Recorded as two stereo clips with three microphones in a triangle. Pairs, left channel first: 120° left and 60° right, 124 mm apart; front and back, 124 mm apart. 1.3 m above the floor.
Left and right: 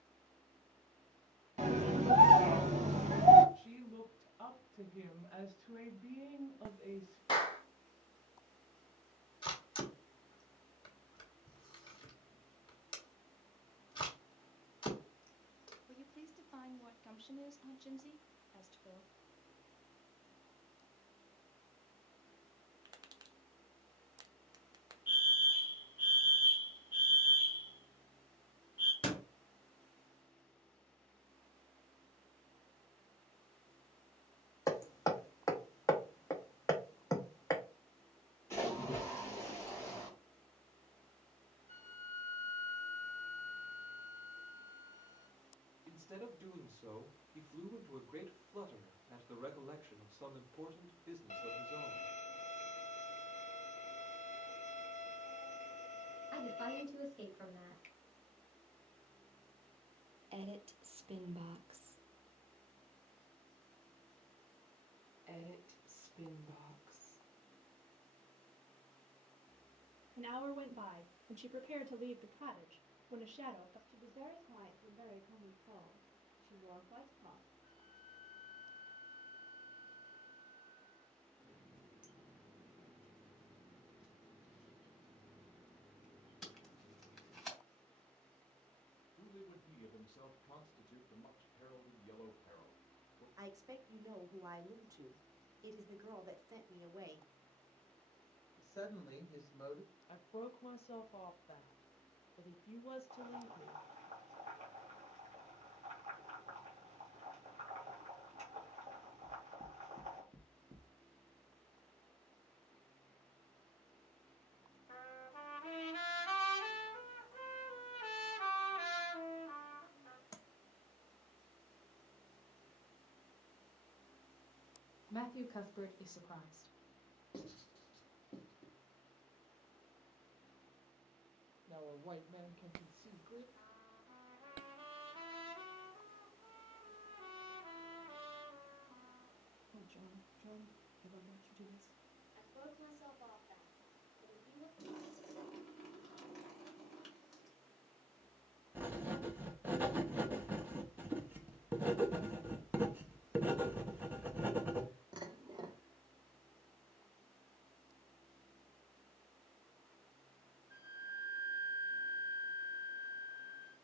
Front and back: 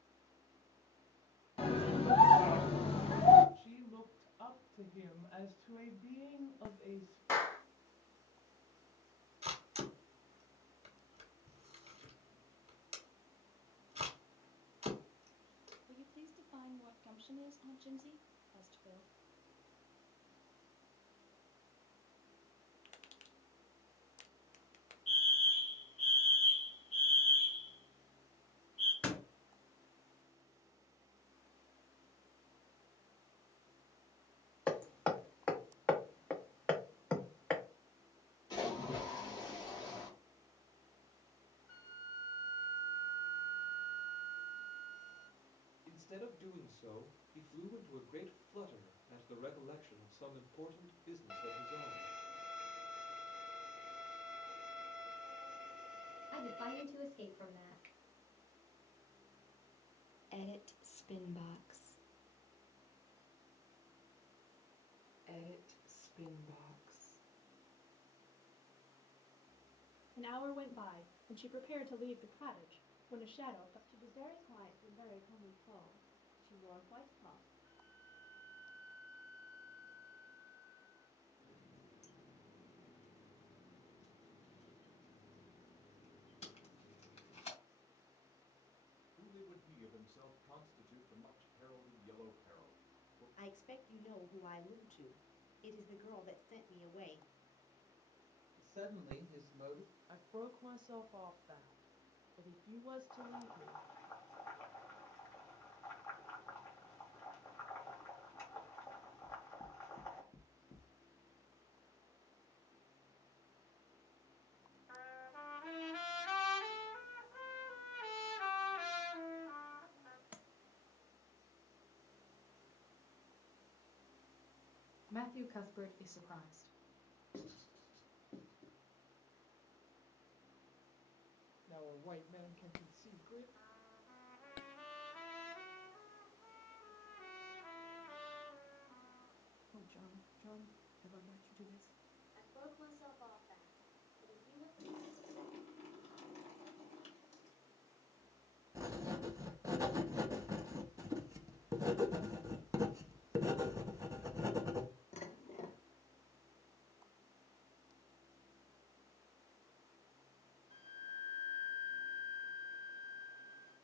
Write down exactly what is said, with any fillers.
She looked up to him as to a being of a Will you please define what gumption is, Aunt Jimsy? Asked Phil. Instead of doing so, he flew into a great flutter at the recollection of some important business of his own. I've been fighting to escape from that. Edit Spinbox. Edit Spinbox. An hour went by, and she prepared to leave the cottage, when a shadow fell. She was very quiet and very comme il faut. She wore a white cloth. Who they would be of himself constitute the much heralded Yellow Peril. I expect you know who I allude to. It is the girl that sent me away. Suddenly, his motive... I broke myself off that. But if you was to leave me... Matthew Cuthbert is surprised. Now a white man can conceive great... Oh, John, John, have I brought you to this? I broke myself off that. But if you was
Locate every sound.
1.6 s a scream: 40° right, 1.2 m
3.5 s a woman speaking: 20° left, 1.9 m
7.3 s a clap: 70° left, 1.4 m
9.4 s a camera shutter: 165° left, 1.2 m
15.9 s a woman speaking: 155° right, 0.8 m
22.9 s tapping: straight ahead, 0.6 m
25.1 s a fire alarm: 15° left, 2 m
29.0 s a door slam: 80° left, 2.5 m
34.7 s hammering: 75° left, 0.8 m
38.5 s a splash: 55° left, 2 m
41.7 s a flute: 70° right, 1.8 m
45.9 s a man speaking: 10° left, 1.8 m
51.3 s a violin: 100° left, 0.6 m
56.3 s a woman speaking: 25° left, 2.5 m
57.8 s a finger snap: 105° left, 0.7 m
60.3 s a woman speaking: 25° right, 0.7 m
65.3 s a woman speaking: 15° left, 3 m
70.2 s a woman speaking: 45° right, 1.4 m
73.9 s a woman speaking: 40° right, 0.7 m
77.6 s a flute: 15° left, 2.5 m
81.4 s a running tap: 20° left, 1.6 m
86.4 s tape being pulled: 30° left, 2.5 m
89.2 s a man speaking: 70° left, 1.2 m
93.4 s a woman speaking: 5° left, 1.0 m
98.6 s a woman speaking: straight behind, 1.4 m
100.1 s a woman speaking: 140° left, 0.7 m
103.1 s boiling: 70° right, 1.8 m
109.2 s knocking: 15° right, 1.0 m
114.9 s a trumpet: 90° left, 1.8 m
120.3 s tapping: 120° left, 0.6 m
125.1 s a woman speaking: 65° left, 1.2 m
127.3 s writing: 75° left, 1.6 m
131.7 s a woman speaking: 15° right, 0.6 m
133.6 s a trumpet: 80° right, 1.1 m
139.7 s a man speaking: 70° right, 0.7 m
142.3 s a woman speaking: 60° right, 1.7 m
144.8 s a splash: 25° left, 2.5 m
148.8 s writing: 125° right, 0.7 m
155.1 s dishes clattering: 5° right, 0.7 m
160.7 s a flute: 15° left, 2.5 m